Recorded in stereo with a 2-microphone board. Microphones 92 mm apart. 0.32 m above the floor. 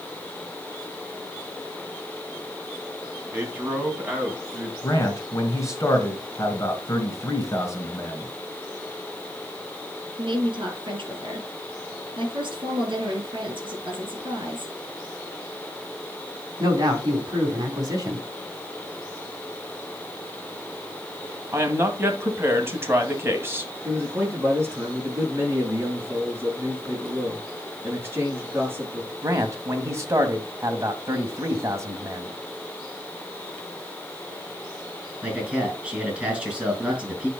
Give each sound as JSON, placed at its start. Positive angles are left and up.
{"t": 3.3, "sound": "a man speaking", "side_deg": -20, "distance_m": 3.0}
{"t": 4.8, "sound": "a man speaking", "side_deg": 35, "distance_m": 3.0}
{"t": 10.2, "sound": "a woman speaking", "side_deg": -55, "distance_m": 4.0}
{"t": 16.6, "sound": "a man speaking", "side_deg": -40, "distance_m": 3.0}
{"t": 21.5, "sound": "a woman speaking", "side_deg": -25, "distance_m": 1.8}
{"t": 23.9, "sound": "a man speaking", "side_deg": -25, "distance_m": 4.5}
{"t": 29.2, "sound": "a man speaking", "side_deg": -30, "distance_m": 1.7}
{"t": 35.2, "sound": "a man speaking", "side_deg": -10, "distance_m": 4.5}